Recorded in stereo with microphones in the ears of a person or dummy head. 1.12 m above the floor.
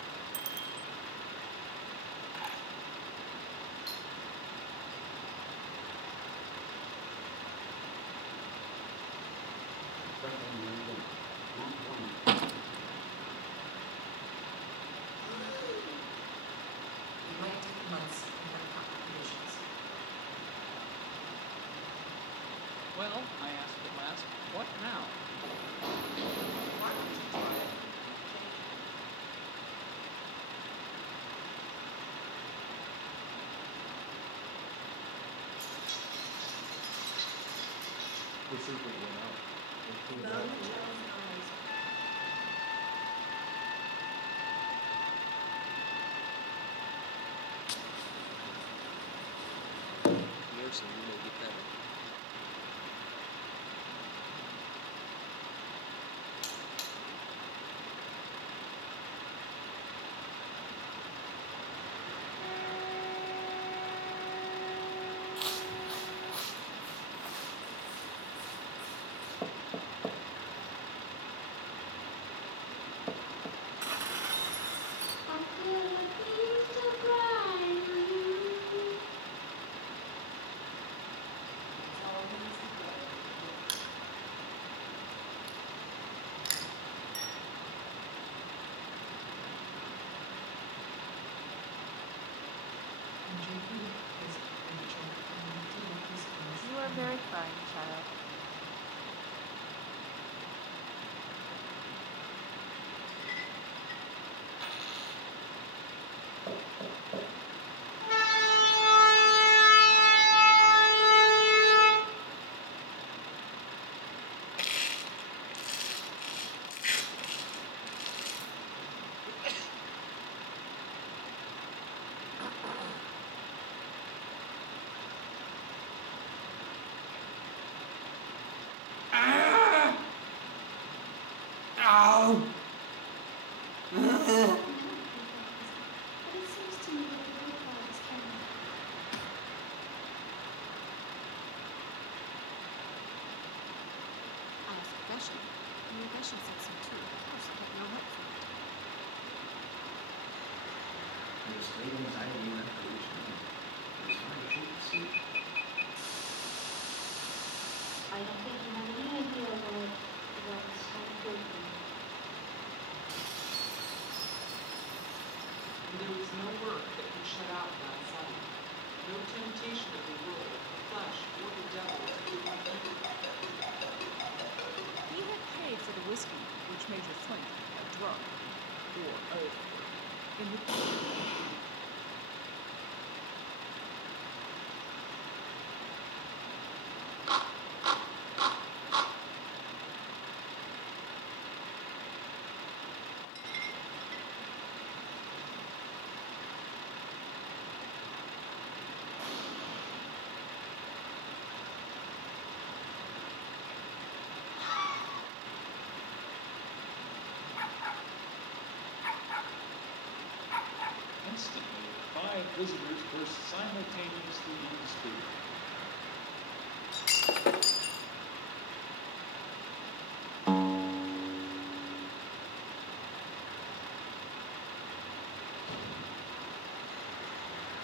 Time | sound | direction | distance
0.3 | a bicycle bell | 85° right | 2.5 m
2.3 | a camera shutter | 5° right (ahead or behind) | 7.5 m
3.9 | cutlery clinking | 5° right (ahead or behind) | 8.5 m
10.2 | a man speaking | 10° left (ahead or behind) | 3.5 m
12.3 | a door slam | 50° right (ahead or behind) | 0.6 m
15.2 | breathing | 60° left (ahead or behind) | 1.8 m
17.2 | a woman speaking | 85° right | 4.5 m
22.9 | a man speaking | 15° right (ahead or behind) | 1.0 m
25.4 | running footsteps | 10° right (ahead or behind) | 7.5 m
26.8 | a woman speaking | 75° left (ahead or behind) | 5.5 m
35.6 | a chime | 20° right (ahead or behind) | 9.5 m
38.5 | a man speaking | 25° right (ahead or behind) | 1.3 m
40.1 | a woman speaking | 70° right (ahead or behind) | 6 m
41.7 | a trumpet | 55° left (ahead or behind) | 1.3 m
47.7 | tapping | 65° left (ahead or behind) | 1.1 m
50.4 | a man speaking | 45° left (ahead or behind) | 0.8 m
56.4 | a buzzer | 25° left (ahead or behind) | 4 m
62.4 | a flute | 40° left (ahead or behind) | 3 m
65.4 | footsteps | 5° left (ahead or behind) | 2 m
69.4 | knocking | 5° right (ahead or behind) | 0.8 m
73.8 | dishes clattering | 10° right (ahead or behind) | 0.5 m
75.3 | singing | 85° left | 1.2 m
81.7 | a woman speaking | 50° left (ahead or behind) | 6.5 m
83.7 | crushing | 25° right (ahead or behind) | 1.1 m
87.1 | a clink | 30° right (ahead or behind) | 5.5 m
93.3 | a woman speaking | 40° right (ahead or behind) | 5.5 m
96.6 | a woman speaking | 15° right (ahead or behind) | 0.9 m
103.1 | a clink | 75° left (ahead or behind) | 2 m
104.6 | a dropped coin | 10° right (ahead or behind) | 9 m
106.5 | knocking | 35° right (ahead or behind) | 4.5 m
108.0 | a siren | 65° left (ahead or behind) | 5 m
114.6 | crushing | 45° left (ahead or behind) | 1.1 m
119.3 | a sneeze | 45° right (ahead or behind) | 0.7 m
122.4 | throat clearing | 20° right (ahead or behind) | 0.9 m
129.1 | a shout | 50° right (ahead or behind) | 1.4 m
134.7 | a woman speaking | 50° left (ahead or behind) | 4 m
139.1 | a thud | 65° left (ahead or behind) | 1.1 m
144.7 | a woman speaking | 80° left | 1.0 m
151.4 | a man speaking | 10° left (ahead or behind) | 6.5 m
154.1 | an alarm | 30° left (ahead or behind) | 1.0 m
156.0 | a hiss | 45° left (ahead or behind) | 6 m
158.1 | a woman speaking | 10° left (ahead or behind) | 3.5 m
163.1 | dishes clattering | 50° right (ahead or behind) | 7.5 m
165.9 | a woman speaking | 5° right (ahead or behind) | 4 m
171.9 | a ringtone | 45° left (ahead or behind) | 4 m
175.1 | a woman speaking | 55° right (ahead or behind) | 1.0 m
180.7 | an explosion | 35° left (ahead or behind) | 1.7 m
187.3 | a clap | 25° right (ahead or behind) | 1.5 m
193.3 | a clink | 70° right (ahead or behind) | 1.0 m
199.2 | an explosion | 10° right (ahead or behind) | 5 m
204.5 | a scream | 60° left (ahead or behind) | 3 m
207.6 | a dog barking | 20° left (ahead or behind) | 1.4 m
211.2 | a man speaking | 40° left (ahead or behind) | 1.7 m
216.9 | breaking glass | 45° left (ahead or behind) | 0.7 m
220.5 | a guitar | 5° right (ahead or behind) | 0.7 m
225.6 | a whoosh | 55° left (ahead or behind) | 4 m